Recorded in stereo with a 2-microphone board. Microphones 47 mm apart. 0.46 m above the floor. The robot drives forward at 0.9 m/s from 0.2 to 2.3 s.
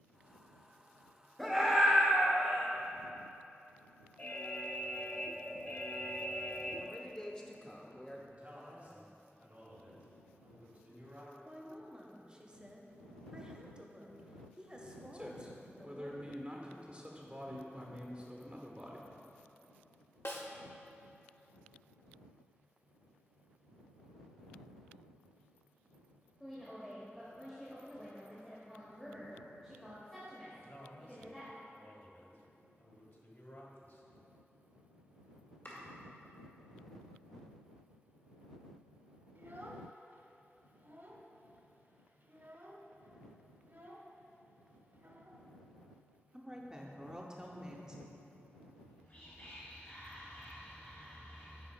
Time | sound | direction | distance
1.4 | a scream | 5° left (ahead or behind) | 1.6 m
4.2 | an alarm | 35° left (ahead or behind) | 0.6 m
6.8 | a man speaking | 25° left (ahead or behind) | 0.7 m
8.3 | a man speaking | 30° right (ahead or behind) | 2.5 m
11.4 | a woman speaking | 20° right (ahead or behind) | 0.7 m
15.1 | a man speaking | 20° right (ahead or behind) | 1.3 m
20.2 | a snare drum | 65° left (ahead or behind) | 0.8 m
26.4 | a woman speaking | 5° left (ahead or behind) | 1.5 m
30.5 | a man speaking | 55° left (ahead or behind) | 1.5 m
35.6 | chopping | 55° left (ahead or behind) | 1.8 m
39.4 | a child speaking | 50° right (ahead or behind) | 1.2 m
46.3 | a woman speaking | 15° right (ahead or behind) | 0.7 m
48.7 | whispering | 40° left (ahead or behind) | 2.5 m